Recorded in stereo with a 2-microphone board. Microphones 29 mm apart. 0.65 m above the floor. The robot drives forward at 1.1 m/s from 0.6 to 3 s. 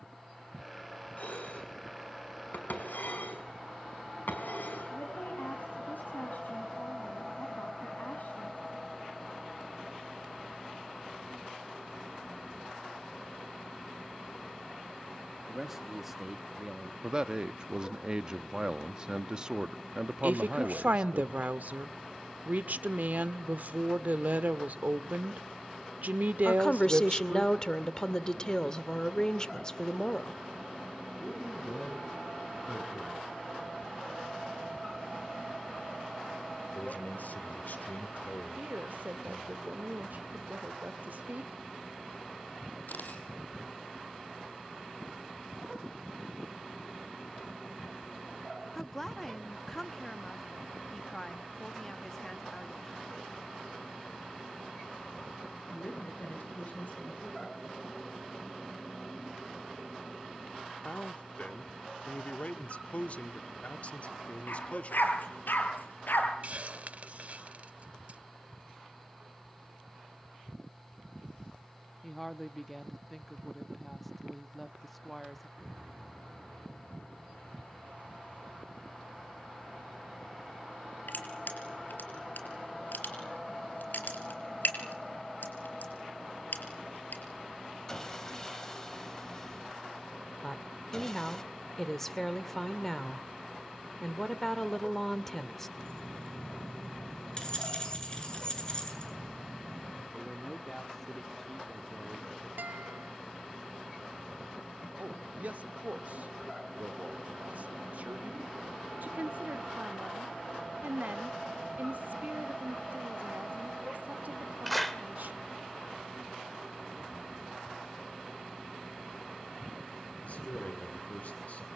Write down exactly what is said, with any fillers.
The rest of the estate really. For that age was an age of violence and disorder, and upon If the he could highways find the rouser, reach the man before the letter was opened, Jimmy Dale's Our conversation whisper- now turned upon the details of our arrangements for the morrow. There was an instant of extreme cold. Here, said Doctor Grimley when she could get her breath to speak. How glad I am you've come, Karamazov, he cried, holding out his hand to Alyosha. How, then, can you be right in supposing that the absence of pain is pleasure? He hardly began to think of what had passed till he left the squire's house. But anyhow, it is fairly fine now. And what about a little lawn tennis? There were no doubts City Chief and Joe anticipated. Oh, yes, of course, Grigor Vasilevich assured him. She considered for a moment, and then, in a spirit of enthusiasm, accepted the proposition. The story of the first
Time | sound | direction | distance
1.2 | dishes clattering | 50° left (ahead or behind) | 5 m
4.9 | a woman speaking | 70° left (ahead or behind) | 5 m
15.5 | a man speaking | 10° right (ahead or behind) | 1.1 m
17.0 | a man speaking | 25° right (ahead or behind) | 0.8 m
20.2 | a woman speaking | 65° right (ahead or behind) | 1.6 m
26.4 | a woman speaking | 25° left (ahead or behind) | 2 m
31.2 | a man speaking | 20° left (ahead or behind) | 7.5 m
36.7 | a man speaking | 65° left (ahead or behind) | 2 m
38.6 | a woman speaking | 70° right (ahead or behind) | 2 m
42.9 | a camera shutter | 70° left (ahead or behind) | 5 m
48.7 | a woman speaking | 10° left (ahead or behind) | 0.8 m
55.7 | a woman speaking | 45° left (ahead or behind) | 9.5 m
60.9 | a man speaking | 50° left (ahead or behind) | 1.3 m
64.5 | a dog barking | 70° left (ahead or behind) | 5.5 m
66.4 | a hiss | 50° right (ahead or behind) | 0.6 m
72.0 | a woman speaking | 5° left (ahead or behind) | 1.0 m
75.6 | footsteps | 10° left (ahead or behind) | 1.9 m
81.1 | crushing | 85° left | 5 m
87.9 | sawing | 15° left (ahead or behind) | 3 m
90.4 | a woman speaking | 15° left (ahead or behind) | 2 m
95.8 | keys jangling | 25° left (ahead or behind) | 7.5 m
100.1 | a man speaking | 10° left (ahead or behind) | 1.7 m
102.6 | a guitar | 80° right | 1.1 m
105.0 | a man speaking | 55° right (ahead or behind) | 1.5 m
109.0 | a woman speaking | 65° right (ahead or behind) | 1.3 m
114.7 | a clap | centre (ahead or behind) | 2 m
120.2 | a man speaking | 55° left (ahead or behind) | 9.5 m